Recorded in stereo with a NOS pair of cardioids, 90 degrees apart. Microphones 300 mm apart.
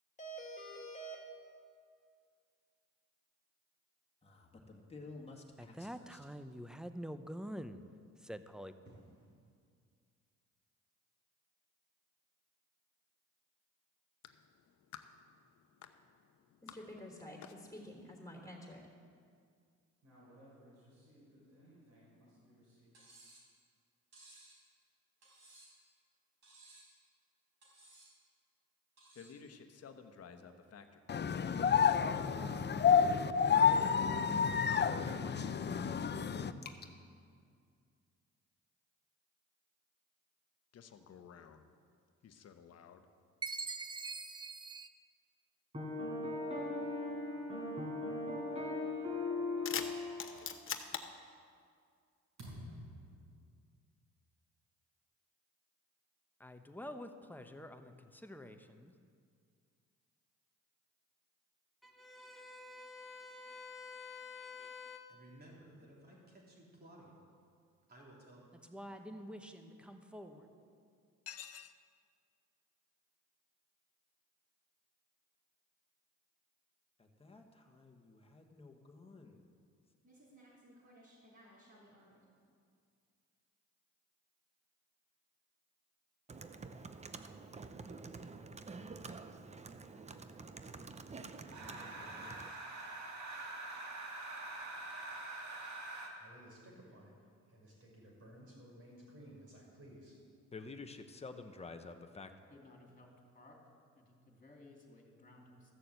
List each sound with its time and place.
0.2 s a doorbell: 25° left, 2.5 m
4.2 s a man speaking: 20° left, 1.9 m
5.6 s a man speaking: straight ahead, 0.6 m
8.8 s an explosion: 40° right, 5 m
14.2 s a clap: 70° left, 0.8 m
16.6 s a woman speaking: 10° left, 3.5 m
20.0 s a man speaking: 60° right, 5.5 m
22.9 s cutlery clinking: 60° right, 5.5 m
29.1 s a man speaking: 55° left, 1.2 m
31.1 s a scream: 35° left, 0.7 m
36.6 s dripping: 35° left, 0.9 m
40.7 s a man speaking: 55° left, 1.0 m
43.4 s a chime: 15° right, 0.6 m
45.7 s a piano: 20° right, 3 m
49.6 s a camera shutter: 45° left, 0.9 m
52.4 s a thud: 60° right, 5.5 m
56.4 s a man speaking: 5° left, 0.8 m
61.8 s a violin: straight ahead, 1.0 m
65.1 s a man speaking: 30° right, 3.5 m
68.5 s a woman speaking: 5° right, 1.2 m
71.3 s dishes clattering: 55° left, 0.6 m
77.0 s a man speaking: 20° left, 1.5 m
80.0 s a woman speaking: 40° right, 4 m
86.3 s typing on a keyboard: 25° right, 0.6 m
91.5 s breathing: 65° right, 2.0 m
96.2 s a man speaking: 50° right, 6 m
100.5 s a man speaking: 20° left, 0.9 m
102.5 s a man speaking: 25° left, 3 m